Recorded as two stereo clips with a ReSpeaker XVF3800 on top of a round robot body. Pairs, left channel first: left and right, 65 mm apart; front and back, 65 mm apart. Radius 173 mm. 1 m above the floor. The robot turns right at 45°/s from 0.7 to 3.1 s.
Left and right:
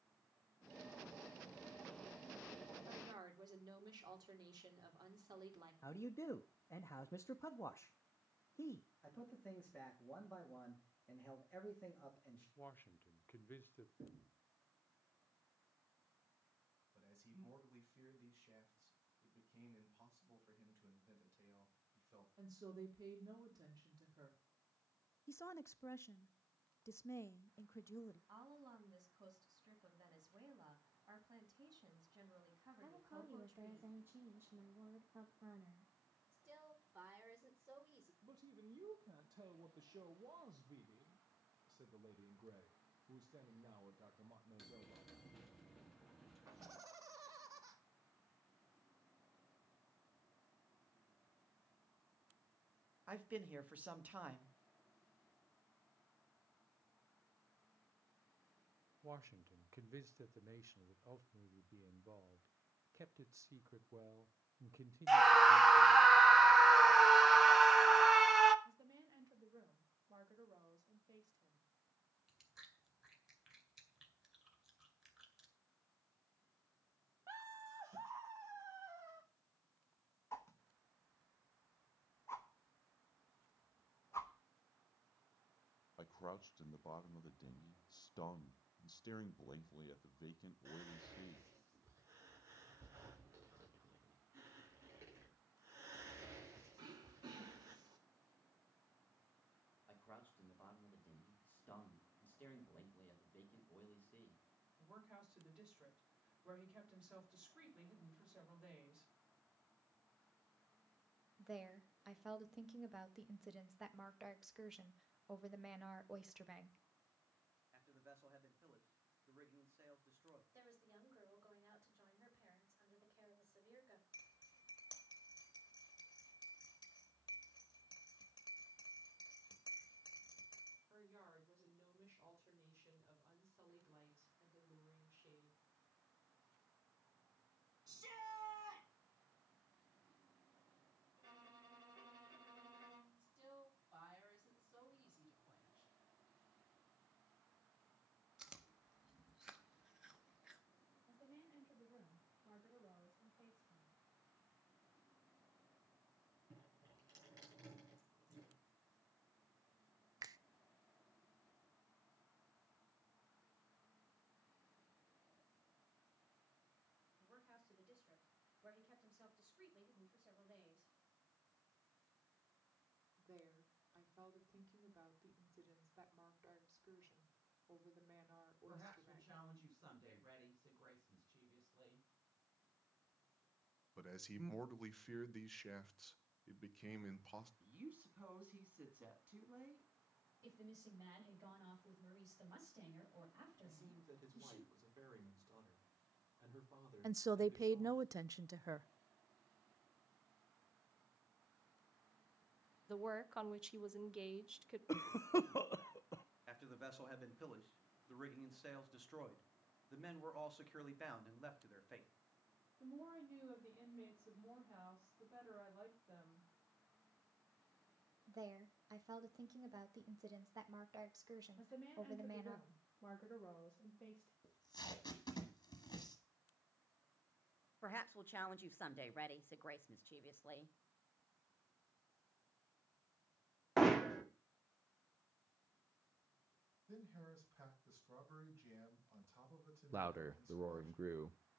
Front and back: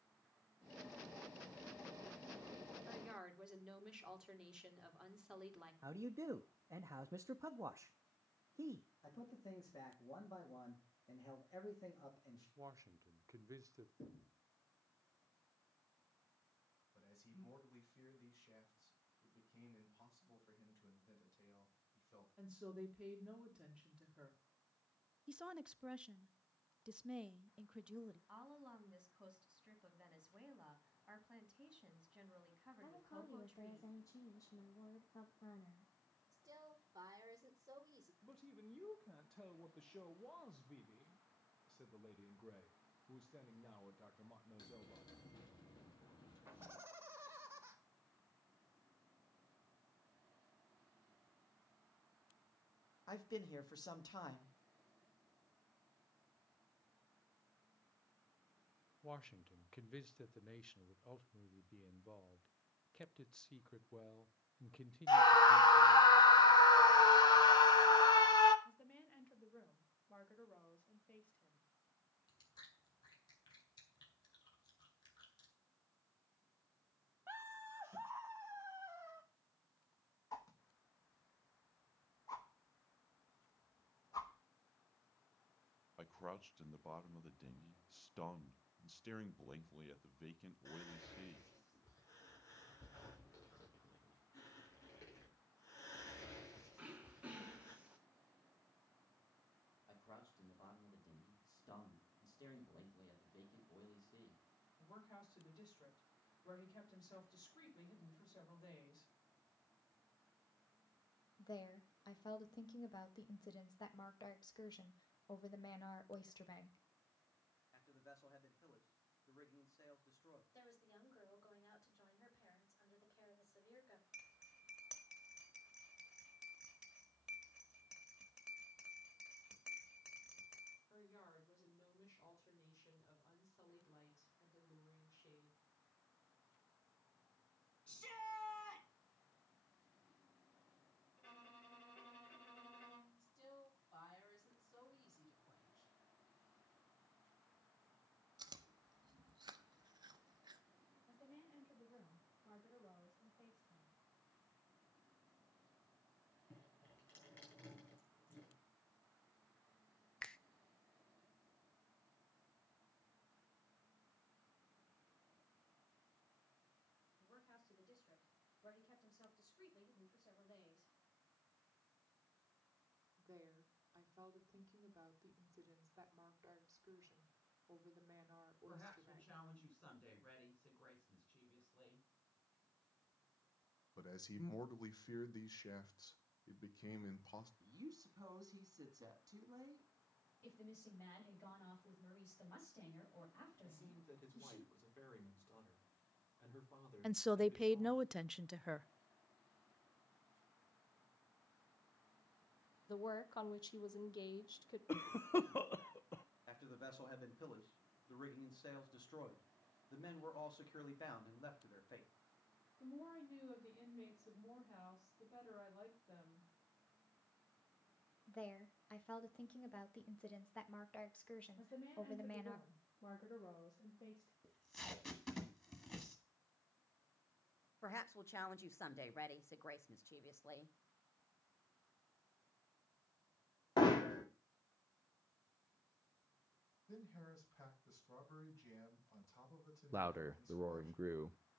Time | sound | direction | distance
2.9 | a woman speaking | 110° right | 2.5 m
5.8 | a man speaking | 135° left | 0.6 m
9.0 | a man speaking | 15° left | 3 m
12.6 | a man speaking | 150° left | 0.8 m
14.0 | a thud | 30° right | 4.5 m
16.9 | a man speaking | 40° right | 7 m
22.4 | a woman speaking | 100° right | 2.5 m
25.3 | a woman speaking | 110° left | 0.8 m
28.3 | a woman speaking | 100° right | 3 m
32.8 | a woman speaking | 35° right | 1.5 m
36.3 | a woman speaking | 155° right | 1.6 m
38.2 | a man speaking | 80° right | 1.2 m
44.6 | a bell | straight ahead | 2 m
46.5 | laughter | 125° right | 2.5 m
53.1 | a man speaking | 20° right | 1.5 m
59.0 | a man speaking | 75° right | 0.9 m
65.1 | a scream | straight ahead | 1.3 m
68.7 | a woman speaking | 65° right | 2 m
72.3 | chewing | 5° right | 2 m
77.3 | laughter | 125° right | 1.2 m
80.3 | a whoosh | 40° left | 1.2 m
86.0 | a man speaking | 90° left | 0.6 m
90.7 | whispering | 40° right | 3 m
96.8 | throat clearing | 105° right | 1.3 m
99.9 | a man speaking | 25° left | 2.5 m
104.8 | a woman speaking | 15° right | 6 m
111.4 | a woman speaking | 5° right | 1.7 m
117.7 | a man speaking | 35° right | 3 m
120.5 | a woman speaking | 40° right | 5 m
124.1 | cutlery clinking | 95° left | 1.1 m
130.9 | a woman speaking | 40° right | 4.5 m
137.9 | a shout | 65° right | 4.5 m
141.2 | a violin | 65° right | 4 m
143.2 | a woman speaking | 20° right | 9 m
148.4 | chewing | 170° right | 0.7 m
151.1 | a woman speaking | 35° right | 6.5 m
156.5 | dripping | 60° right | 7.5 m
160.2 | a finger snap | 75° right | 0.6 m
167.2 | a woman speaking | 20° right | 6 m
173.2 | a woman speaking | 135° right | 2.5 m
178.7 | a woman speaking | 65° right | 6 m
184.0 | a man speaking | 5° left | 1.3 m
187.6 | a woman speaking | 155° right | 2.5 m
190.4 | a woman speaking | 50° right | 7.5 m
193.6 | a man speaking | 60° right | 4 m
197.0 | a woman speaking | 95° right | 0.5 m
202.9 | a woman speaking | 10° right | 0.8 m
204.9 | a cough | 50° left | 0.5 m
206.5 | a man speaking | straight ahead | 2 m
212.8 | a woman speaking | 35° right | 4.5 m
218.3 | a woman speaking | 70° right | 1.9 m
221.6 | a woman speaking | 15° left | 2.5 m
224.4 | tape being pulled | 80° left | 1.7 m
227.8 | a woman speaking | 40° left | 1.0 m
233.8 | hammering | 5° left | 0.9 m
236.9 | a man speaking | 40° right | 8 m
239.9 | a man speaking | 130° right | 0.5 m